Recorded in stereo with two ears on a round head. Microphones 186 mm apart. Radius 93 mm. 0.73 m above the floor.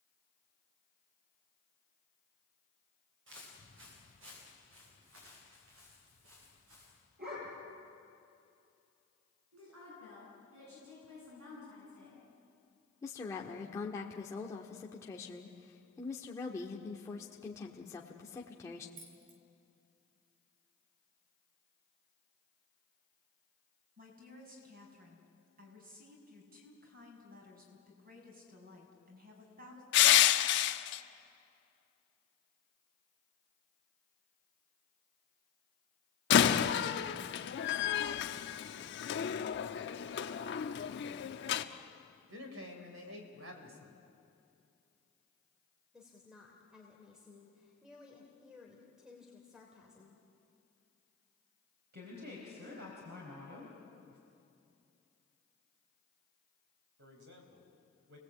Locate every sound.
3.3 s footsteps: 70° right (ahead or behind), 9 m; by 7.0 s 85° right, 11 m
7.2 s a dog barking: 50° right (ahead or behind), 7.5 m
9.5 s a woman speaking: 80° right, 9 m
13.0 s a woman speaking: 15° left (ahead or behind), 1.5 m
19.0 s keys jangling: 65° right (ahead or behind), 1.3 m
24.0 s a woman speaking: 50° right (ahead or behind), 5 m
29.9 s crushing: 60° left (ahead or behind), 1.0 m
36.3 s a door slam: 60° left (ahead or behind), 1.1 m
42.3 s a man speaking: 75° right (ahead or behind), 4 m
45.9 s a woman speaking: 5° right (ahead or behind), 3 m
51.9 s a woman speaking: 55° right (ahead or behind), 4 m
57.0 s a man speaking: 65° right (ahead or behind), 5 m